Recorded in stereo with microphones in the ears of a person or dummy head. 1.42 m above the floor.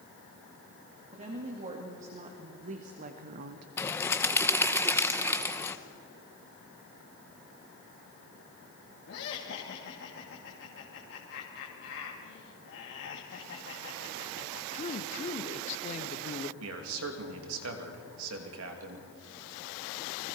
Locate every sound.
1.1 s a woman speaking: 30° right (ahead or behind), 2.5 m; by 3.7 s 50° right (ahead or behind), 0.6 m
3.8 s a bird: 10° left (ahead or behind), 0.8 m
9.1 s laughter: 60° left (ahead or behind), 2.5 m
14.8 s a woman speaking: 35° left (ahead or behind), 1.2 m
16.6 s a man speaking: 70° right (ahead or behind), 2.5 m